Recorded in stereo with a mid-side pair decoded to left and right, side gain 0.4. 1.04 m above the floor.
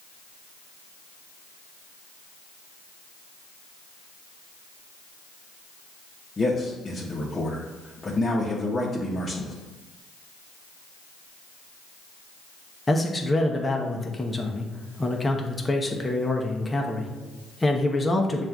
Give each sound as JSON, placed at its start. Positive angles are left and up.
{"t": 6.4, "sound": "a man speaking", "azimuth_deg": 35, "distance_m": 0.8}
{"t": 12.9, "sound": "a man speaking", "azimuth_deg": 20, "distance_m": 0.7}